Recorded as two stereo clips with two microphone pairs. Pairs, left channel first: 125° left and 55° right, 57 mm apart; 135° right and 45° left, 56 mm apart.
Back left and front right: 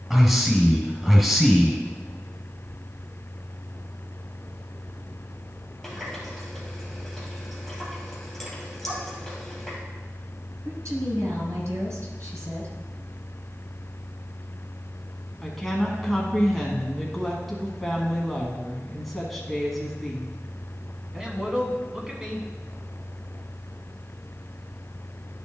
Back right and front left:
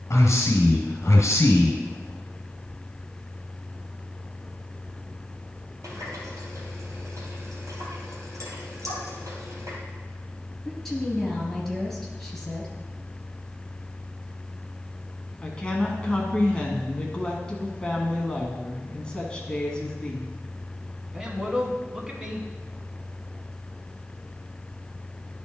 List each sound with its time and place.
0.1 s a man speaking: 135° right, 2 m
5.8 s a running tap: 40° left, 2.5 m
10.7 s a woman speaking: 50° right, 2.5 m
15.4 s a woman speaking: 145° right, 1.4 m
21.1 s a man speaking: 10° right, 1.1 m